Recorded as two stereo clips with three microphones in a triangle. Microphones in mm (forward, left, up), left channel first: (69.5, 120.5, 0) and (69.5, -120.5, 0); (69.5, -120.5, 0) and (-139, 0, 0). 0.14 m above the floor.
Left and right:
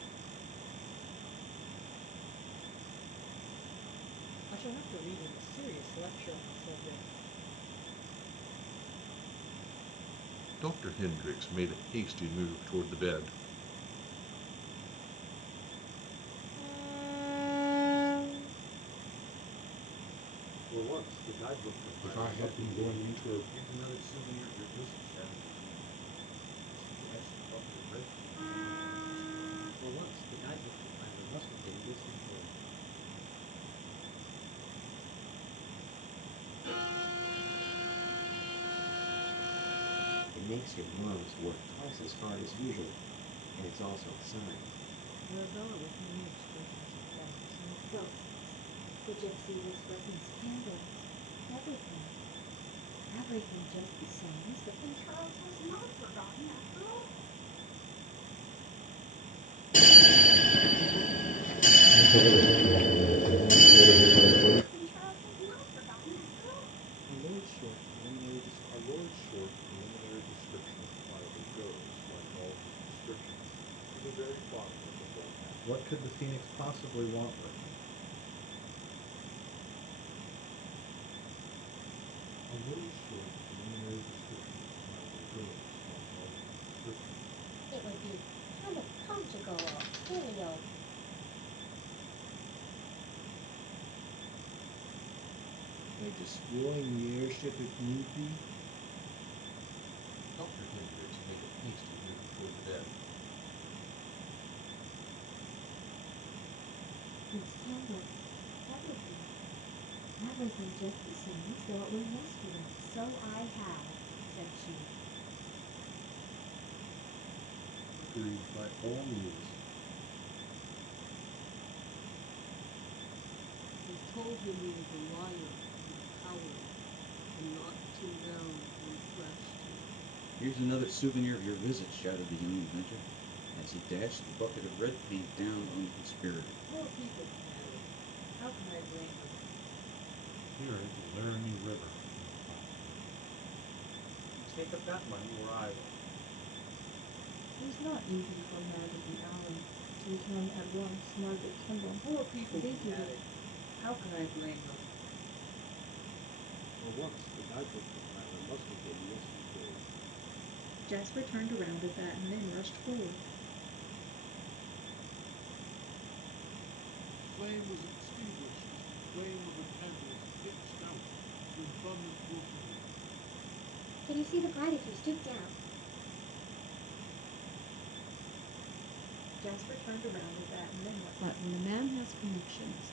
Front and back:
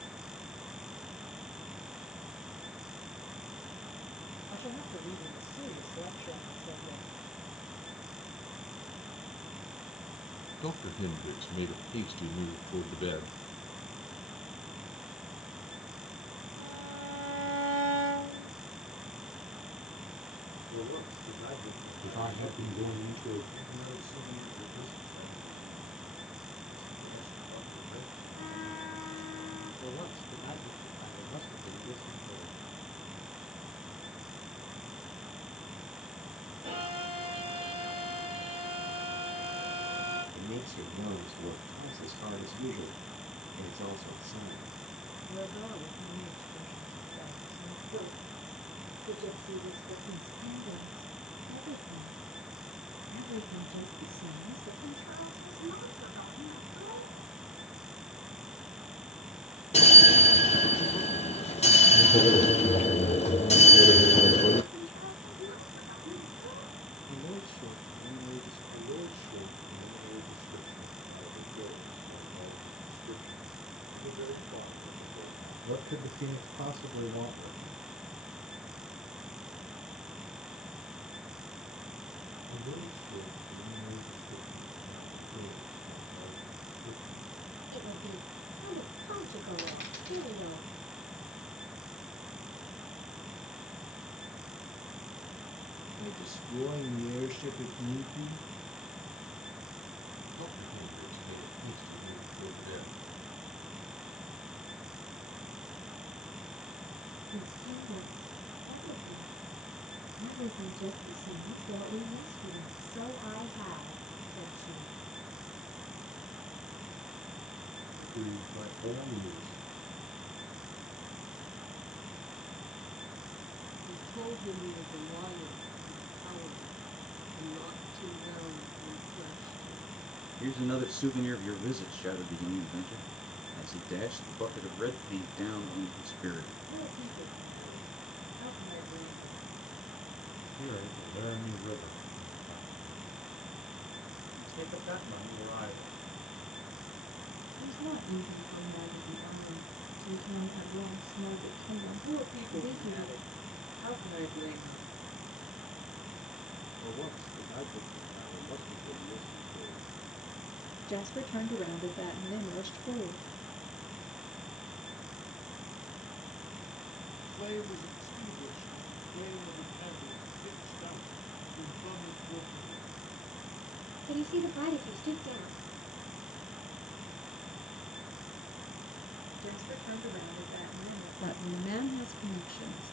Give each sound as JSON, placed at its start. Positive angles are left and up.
{"t": 4.5, "sound": "a woman speaking", "azimuth_deg": 50, "distance_m": 2.0}
{"t": 10.6, "sound": "a man speaking", "azimuth_deg": -5, "distance_m": 1.3}
{"t": 16.6, "sound": "a violin", "azimuth_deg": 165, "distance_m": 5.0}
{"t": 20.7, "sound": "a man speaking", "azimuth_deg": 140, "distance_m": 8.5}
{"t": 22.0, "sound": "a man speaking", "azimuth_deg": 85, "distance_m": 3.0}
{"t": 23.5, "sound": "a man speaking", "azimuth_deg": 120, "distance_m": 6.0}
{"t": 28.4, "sound": "a trumpet", "azimuth_deg": 135, "distance_m": 4.0}
{"t": 29.8, "sound": "a man speaking", "azimuth_deg": -85, "distance_m": 1.4}
{"t": 36.6, "sound": "a violin", "azimuth_deg": 85, "distance_m": 2.5}
{"t": 40.4, "sound": "a man speaking", "azimuth_deg": 120, "distance_m": 3.5}
{"t": 45.3, "sound": "a woman speaking", "azimuth_deg": -110, "distance_m": 1.3}
{"t": 47.9, "sound": "a woman speaking", "azimuth_deg": 145, "distance_m": 7.5}
{"t": 50.1, "sound": "a woman speaking", "azimuth_deg": 120, "distance_m": 7.0}
{"t": 54.8, "sound": "a woman speaking", "azimuth_deg": 145, "distance_m": 7.5}
{"t": 59.7, "sound": "a bell", "azimuth_deg": 30, "distance_m": 0.8}
{"t": 64.7, "sound": "a woman speaking", "azimuth_deg": 145, "distance_m": 5.0}
{"t": 67.1, "sound": "a man speaking", "azimuth_deg": -80, "distance_m": 1.4}
{"t": 68.7, "sound": "a man speaking", "azimuth_deg": 145, "distance_m": 6.5}
{"t": 75.6, "sound": "a man speaking", "azimuth_deg": 130, "distance_m": 2.5}
{"t": 82.5, "sound": "a man speaking", "azimuth_deg": 155, "distance_m": 6.0}
{"t": 87.7, "sound": "a woman speaking", "azimuth_deg": 165, "distance_m": 4.0}
{"t": 89.6, "sound": "a dropped coin", "azimuth_deg": 110, "distance_m": 4.0}
{"t": 96.0, "sound": "a man speaking", "azimuth_deg": -120, "distance_m": 1.8}
{"t": 100.4, "sound": "a man speaking", "azimuth_deg": 160, "distance_m": 5.0}
{"t": 107.3, "sound": "a woman speaking", "azimuth_deg": 150, "distance_m": 8.5}
{"t": 112.8, "sound": "a woman speaking", "azimuth_deg": 50, "distance_m": 2.0}
{"t": 118.0, "sound": "a man speaking", "azimuth_deg": 155, "distance_m": 4.0}
{"t": 123.9, "sound": "a woman speaking", "azimuth_deg": 120, "distance_m": 1.1}
{"t": 130.4, "sound": "a man speaking", "azimuth_deg": 65, "distance_m": 1.5}
{"t": 136.7, "sound": "a woman speaking", "azimuth_deg": 135, "distance_m": 6.0}
{"t": 140.6, "sound": "a man speaking", "azimuth_deg": -60, "distance_m": 1.8}
{"t": 144.4, "sound": "a man speaking", "azimuth_deg": 130, "distance_m": 5.5}
{"t": 147.6, "sound": "a woman speaking", "azimuth_deg": 140, "distance_m": 6.0}
{"t": 152.0, "sound": "a woman speaking", "azimuth_deg": 145, "distance_m": 5.5}
{"t": 156.8, "sound": "a man speaking", "azimuth_deg": 35, "distance_m": 1.9}
{"t": 160.9, "sound": "a woman speaking", "azimuth_deg": -100, "distance_m": 2.0}
{"t": 167.2, "sound": "a man speaking", "azimuth_deg": -55, "distance_m": 1.8}
{"t": 174.1, "sound": "a woman speaking", "azimuth_deg": 135, "distance_m": 3.5}
{"t": 179.4, "sound": "a woman speaking", "azimuth_deg": 135, "distance_m": 8.0}
{"t": 181.2, "sound": "a woman speaking", "azimuth_deg": -55, "distance_m": 1.4}